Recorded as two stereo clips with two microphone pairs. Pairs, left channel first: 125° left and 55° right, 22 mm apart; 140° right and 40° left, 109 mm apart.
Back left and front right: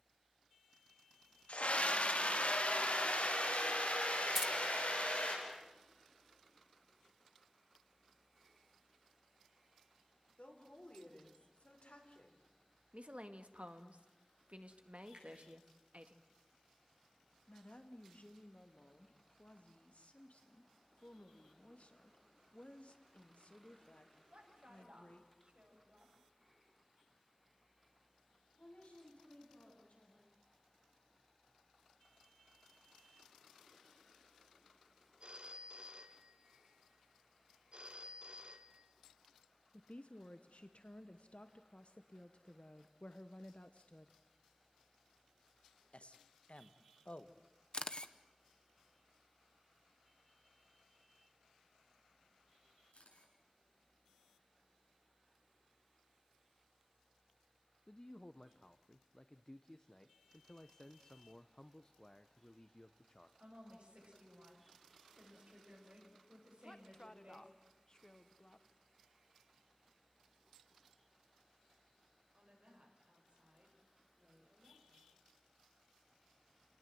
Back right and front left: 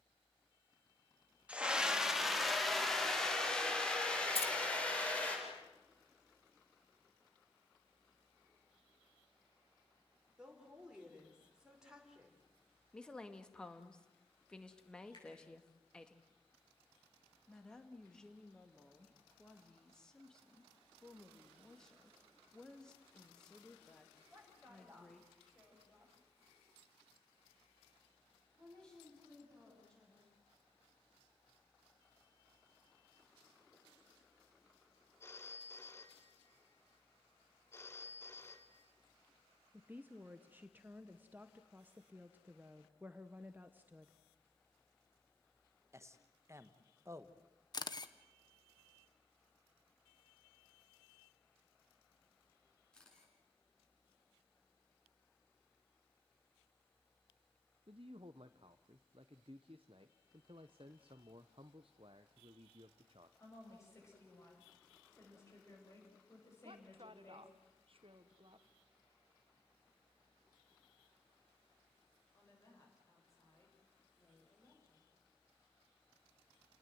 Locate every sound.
1.5 s a scream: 120° left, 3 m; by 5.3 s 145° left, 7 m
4.3 s keys jangling: 125° right, 1.4 m
10.4 s a woman speaking: 125° left, 4.5 m
12.9 s a woman speaking: 60° right, 1.8 m
15.1 s a finger snap: 95° right, 9.5 m
17.5 s a woman speaking: 135° left, 2.0 m
24.3 s a woman speaking: 55° right, 8.5 m
28.6 s a woman speaking: 140° left, 8.5 m
35.2 s a phone ringing: 75° right, 1.6 m
39.7 s a woman speaking: 115° left, 1.0 m
45.9 s a man speaking: 105° left, 1.2 m
47.7 s a camera shutter: 170° left, 1.0 m
52.9 s a camera shutter: 140° left, 8 m
57.9 s a man speaking: 75° left, 0.8 m
63.4 s a woman speaking: 75° right, 8.5 m
66.6 s a woman speaking: 70° left, 1.4 m
72.3 s a woman speaking: 80° right, 6.5 m